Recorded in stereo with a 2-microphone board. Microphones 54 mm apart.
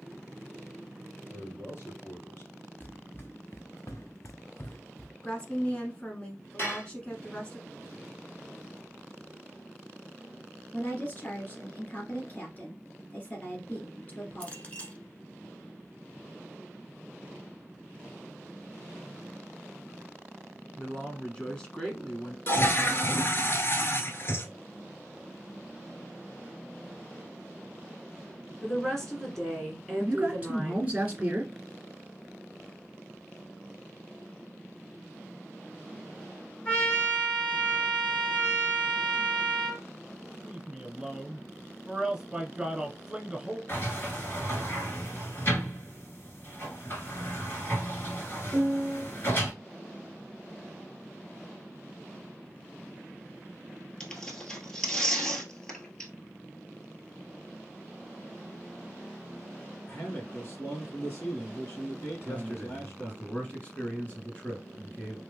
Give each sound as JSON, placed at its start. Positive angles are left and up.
{"t": 1.3, "sound": "a man speaking", "side_deg": 45, "distance_m": 2.5}
{"t": 2.8, "sound": "running footsteps", "side_deg": 35, "distance_m": 1.5}
{"t": 5.2, "sound": "a woman speaking", "side_deg": 20, "distance_m": 1.1}
{"t": 6.6, "sound": "dishes clattering", "side_deg": 45, "distance_m": 2.0}
{"t": 10.7, "sound": "a woman speaking", "side_deg": 35, "distance_m": 2.0}
{"t": 14.4, "sound": "a clink", "side_deg": 25, "distance_m": 0.9}
{"t": 20.8, "sound": "a man speaking", "side_deg": 15, "distance_m": 1.0}
{"t": 22.5, "sound": "a toilet flushing", "side_deg": 45, "distance_m": 0.7}
{"t": 28.6, "sound": "a woman speaking", "side_deg": 10, "distance_m": 1.8}
{"t": 30.0, "sound": "a man speaking", "side_deg": -25, "distance_m": 1.7}
{"t": 36.6, "sound": "a trumpet", "side_deg": 25, "distance_m": 1.8}
{"t": 40.5, "sound": "a man speaking", "side_deg": -15, "distance_m": 1.4}
{"t": 43.7, "sound": "a sliding door", "side_deg": 40, "distance_m": 2.5}
{"t": 48.5, "sound": "a piano", "side_deg": 0, "distance_m": 2.0}
{"t": 54.0, "sound": "tearing paper", "side_deg": 15, "distance_m": 1.0}
{"t": 59.9, "sound": "a man speaking", "side_deg": 45, "distance_m": 2.0}
{"t": 62.2, "sound": "a man speaking", "side_deg": 30, "distance_m": 1.8}